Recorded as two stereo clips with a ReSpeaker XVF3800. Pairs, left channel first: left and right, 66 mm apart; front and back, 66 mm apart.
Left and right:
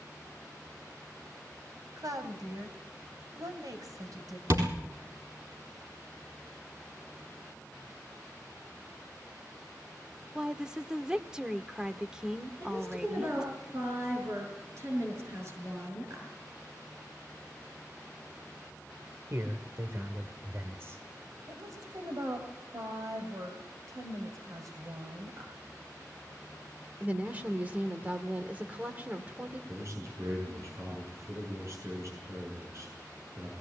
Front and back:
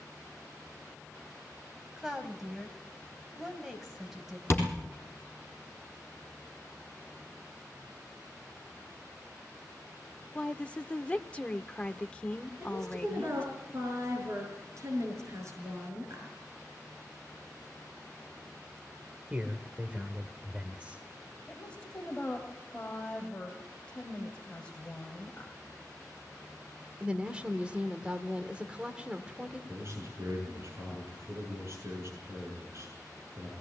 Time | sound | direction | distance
2.0 | a woman speaking | 95° right | 3 m
4.5 | tapping | 55° right | 4 m
10.3 | a woman speaking | 35° right | 0.9 m
12.6 | a woman speaking | 135° right | 6 m
19.3 | a man speaking | 115° right | 1.7 m
21.5 | a woman speaking | 70° right | 2.5 m
27.0 | a woman speaking | 125° right | 1.4 m
29.7 | a man speaking | 135° right | 7 m